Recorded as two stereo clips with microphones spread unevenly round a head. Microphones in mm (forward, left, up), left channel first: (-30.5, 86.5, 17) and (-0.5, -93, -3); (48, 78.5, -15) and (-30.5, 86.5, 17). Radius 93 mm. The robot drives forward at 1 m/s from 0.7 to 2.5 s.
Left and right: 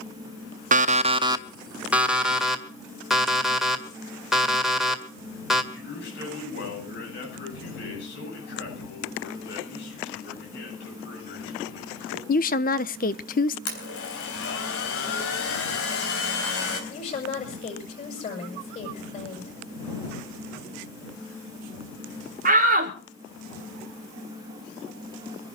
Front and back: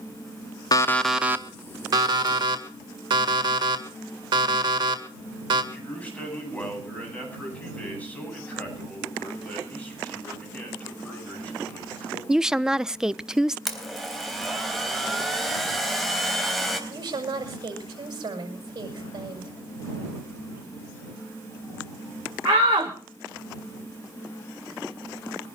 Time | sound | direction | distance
0.7 | an alarm clock | 60° right | 0.6 m
5.7 | a man speaking | 65° left | 9.5 m
12.3 | a woman speaking | 70° left | 0.5 m
13.7 | a blender | 85° left | 3.5 m
16.9 | a woman speaking | 150° left | 6.5 m
22.4 | a shout | 105° right | 1.3 m